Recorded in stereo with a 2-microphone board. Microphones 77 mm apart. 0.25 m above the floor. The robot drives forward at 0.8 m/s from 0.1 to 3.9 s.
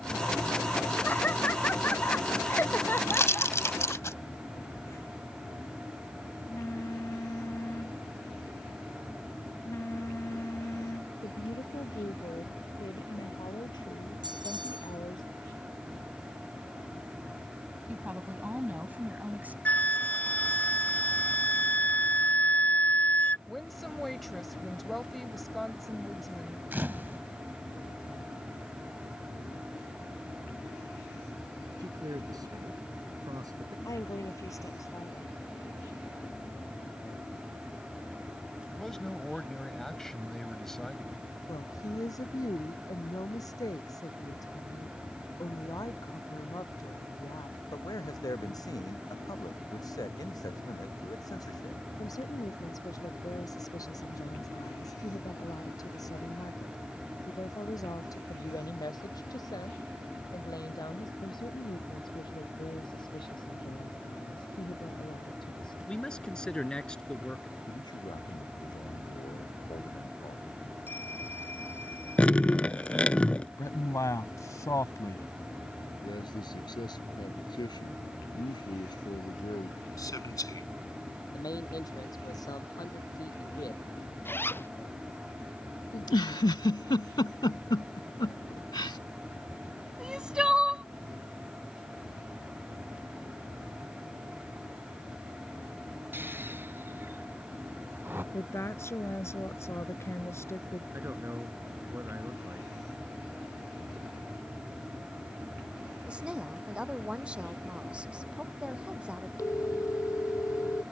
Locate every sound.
1.1 s laughter: 25° left (ahead or behind); by 4.0 s 30° left (ahead or behind)
3.0 s a pop: 30° left (ahead or behind); by 4.2 s 35° left (ahead or behind)
4.5 s a phone buzzing: 35° left (ahead or behind)
11.2 s a woman speaking: 70° left (ahead or behind)
14.2 s a bell: 75° right (ahead or behind)
17.9 s a woman speaking: 20° right (ahead or behind)
19.6 s a flute: 20° left (ahead or behind)
23.5 s a woman speaking: centre (ahead or behind)
26.7 s a camera shutter: 25° right (ahead or behind)
31.8 s a man speaking: 55° right (ahead or behind)
33.9 s a woman speaking: 45° left (ahead or behind)
38.7 s a man speaking: 5° left (ahead or behind)
41.5 s a woman speaking: 50° left (ahead or behind)
47.7 s a man speaking: 55° left (ahead or behind)
52.0 s a woman speaking: 50° left (ahead or behind)
58.3 s a woman speaking: 55° left (ahead or behind)
61.2 s a woman speaking: 80° left
65.9 s a man speaking: 10° left (ahead or behind)
67.7 s a man speaking: 65° left (ahead or behind)
70.9 s a bell: 30° left (ahead or behind)
72.2 s dripping: 15° left (ahead or behind)
73.6 s a man speaking: 45° left (ahead or behind)
76.0 s a man speaking: 70° left (ahead or behind)
80.0 s a man speaking: 55° left (ahead or behind)
81.3 s a man speaking: 55° left (ahead or behind)
84.2 s a zipper: 30° left (ahead or behind)
85.9 s a giggle: 70° left (ahead or behind)
90.0 s crying: 10° right (ahead or behind)
96.1 s snoring: 25° right (ahead or behind)
98.3 s a woman speaking: 35° left (ahead or behind)
100.9 s a man speaking: 30° right (ahead or behind)
106.1 s a woman speaking: 15° right (ahead or behind)
109.4 s a phone ringing: 45° left (ahead or behind)